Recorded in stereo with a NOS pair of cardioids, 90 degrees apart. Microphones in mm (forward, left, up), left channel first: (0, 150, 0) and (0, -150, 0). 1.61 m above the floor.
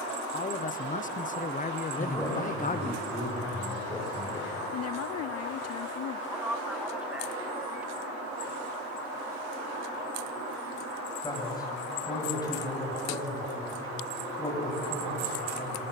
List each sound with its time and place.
0.3 s a man speaking: 25° left, 1.1 m
2.0 s a man speaking: 15° left, 6 m
4.7 s a woman speaking: 55° left, 0.6 m
6.3 s a man speaking: 5° right, 1.4 m
11.2 s a man speaking: 15° left, 9 m